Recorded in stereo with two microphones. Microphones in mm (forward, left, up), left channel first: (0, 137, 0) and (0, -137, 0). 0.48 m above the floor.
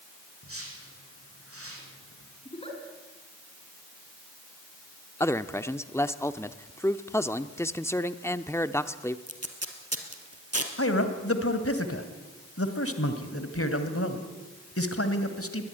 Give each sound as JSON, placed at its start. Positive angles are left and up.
{"t": 0.4, "sound": "a whoosh", "side_deg": -55, "distance_m": 5.0}
{"t": 2.5, "sound": "a giggle", "side_deg": 20, "distance_m": 4.5}
{"t": 5.2, "sound": "a man speaking", "side_deg": 10, "distance_m": 0.7}
{"t": 9.3, "sound": "tape being pulled", "side_deg": -60, "distance_m": 2.5}
{"t": 10.8, "sound": "a man speaking", "side_deg": 55, "distance_m": 2.5}